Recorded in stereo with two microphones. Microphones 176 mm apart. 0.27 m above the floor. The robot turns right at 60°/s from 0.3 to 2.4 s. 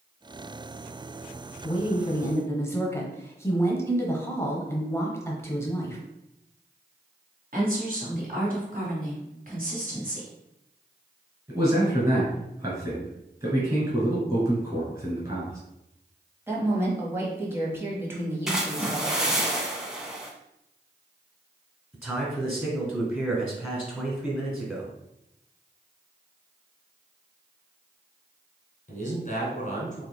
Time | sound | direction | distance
1.6 | a woman speaking | 30° left (ahead or behind) | 1.0 m
7.5 | a woman speaking | 50° right (ahead or behind) | 1.9 m
11.5 | a man speaking | 25° right (ahead or behind) | 1.8 m
16.5 | a woman speaking | 10° right (ahead or behind) | 1.4 m
18.5 | a splash | centre (ahead or behind) | 0.9 m
21.9 | a man speaking | 10° right (ahead or behind) | 1.4 m
28.9 | a man speaking | 40° left (ahead or behind) | 1.8 m